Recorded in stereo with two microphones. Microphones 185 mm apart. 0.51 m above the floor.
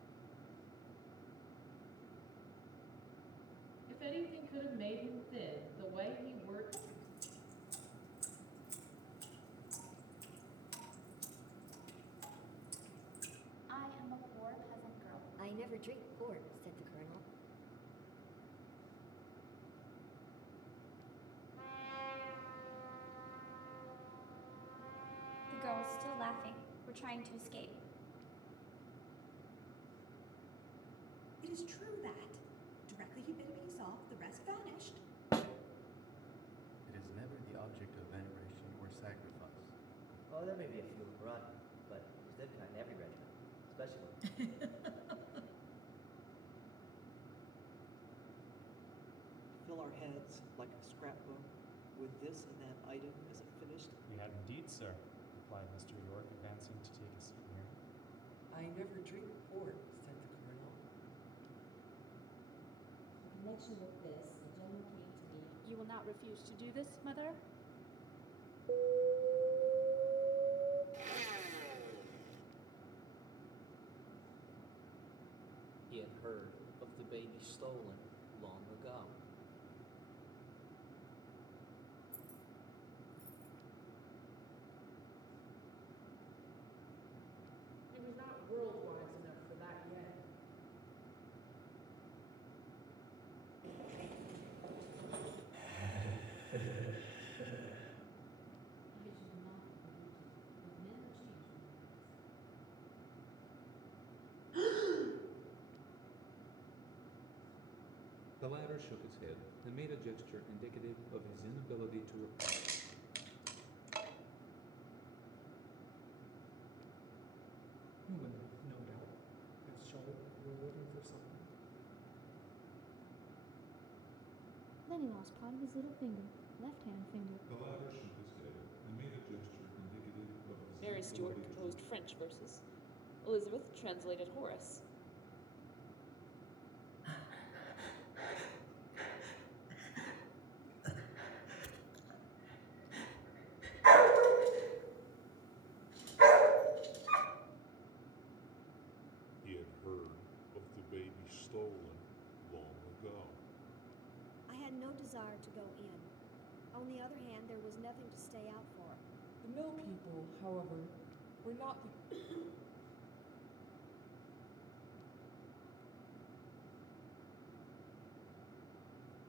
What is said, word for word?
If anything could have made him thin, the way he worked. I am a poor peasant girl. I never drink port, said the colonel. The girl is still laughing. We're trying to escape. It is true that, directly he bit a piece off, the rest vanished. It is never the object of veneration or sacrifice. Oh, there may be a few abroad, but there's that kind in every regiment, especially. Fill our heads, like a scrapbook, with this and that item as it finished? We have indeed, sir, replied Mister York, advancing to take a seat near him. I never drink port, said the colonel. In connection with this, the general came to me. You will not refuse to do this, mother? He had heard of the baby stolen long ago. He was not world-wise enough for that yet. The latter shook his head and made a gesture indicative of his inability to reply. Human, no doubt. As Charlotte, we're looking for something. Then he lost part of his little finger, left-hand finger. The latter shook his head and made a gesture indicative of his Mary Stuart composed French verses. Elizabeth translated Horace. He had heard of the baby stolen long ago. I had no desire to go in. On the other hand, there was nothing to stay out for. The mill people, however, were not the...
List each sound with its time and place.
3.9 s a woman speaking: 45° right (ahead or behind), 3.5 m
6.7 s dripping: 60° right (ahead or behind), 4 m
13.7 s a woman speaking: 60° right (ahead or behind), 3 m
15.4 s a woman speaking: 45° right (ahead or behind), 2 m
21.6 s a trumpet: 30° left (ahead or behind), 5.5 m
25.5 s a woman speaking: 5° left (ahead or behind), 4 m
31.4 s a woman speaking: 45° right (ahead or behind), 3 m
35.3 s a snare drum: 15° left (ahead or behind), 1.0 m
36.9 s a man speaking: 65° right (ahead or behind), 3 m
40.3 s a man speaking: 20° right (ahead or behind), 2 m
44.2 s a giggle: 85° right, 1.8 m
49.5 s a man speaking: 35° right (ahead or behind), 1.7 m
54.1 s a man speaking: 25° left (ahead or behind), 1.2 m
58.5 s a woman speaking: 45° left (ahead or behind), 3 m
63.2 s a woman speaking: 55° left (ahead or behind), 9 m
65.6 s a woman speaking: 20° right (ahead or behind), 0.9 m
68.7 s an alarm: 55° right (ahead or behind), 1.1 m
70.9 s a blender: 40° right (ahead or behind), 1.3 m
75.9 s a man speaking: 25° right (ahead or behind), 2 m
82.1 s keys jangling: 60° left (ahead or behind), 3.5 m
87.9 s a woman speaking: 70° right (ahead or behind), 7.5 m
93.6 s footsteps: 40° right (ahead or behind), 2.5 m; by 95.4 s 70° right (ahead or behind), 3 m
95.5 s laughter: 65° right (ahead or behind), 8 m
98.9 s a woman speaking: 45° right (ahead or behind), 6.5 m
104.5 s breathing: 45° right (ahead or behind), 5 m
108.4 s a man speaking: 60° right (ahead or behind), 1.2 m
112.4 s crushing: 50° right (ahead or behind), 2.5 m
118.1 s a man speaking: 75° right (ahead or behind), 5.5 m
124.9 s a woman speaking: 30° right (ahead or behind), 0.8 m
127.5 s a man speaking: 55° right (ahead or behind), 5 m
130.8 s a woman speaking: 30° left (ahead or behind), 0.9 m
137.0 s breathing: 60° left (ahead or behind), 4.5 m
143.8 s a dog barking: 80° right, 2.0 m
149.4 s a man speaking: 45° left (ahead or behind), 1.2 m
154.5 s a woman speaking: 35° right (ahead or behind), 0.8 m
159.4 s a woman speaking: 35° right (ahead or behind), 2.5 m
162.1 s a cough: 35° left (ahead or behind), 6 m